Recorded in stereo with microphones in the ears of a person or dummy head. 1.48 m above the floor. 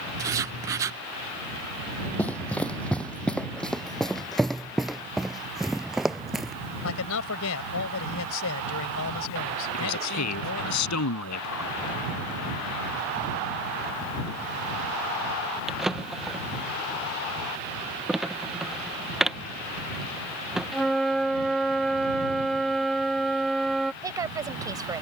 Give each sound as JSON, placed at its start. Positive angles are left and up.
{"t": 0.2, "sound": "writing", "side_deg": -15}
{"t": 2.2, "sound": "running footsteps", "side_deg": 5}
{"t": 6.8, "sound": "a man speaking", "side_deg": 75}
{"t": 9.7, "sound": "a man speaking", "side_deg": 90}
{"t": 15.7, "sound": "a drawer", "side_deg": 0}
{"t": 20.7, "sound": "a flute", "side_deg": 0}
{"t": 24.0, "sound": "a woman speaking", "side_deg": -20}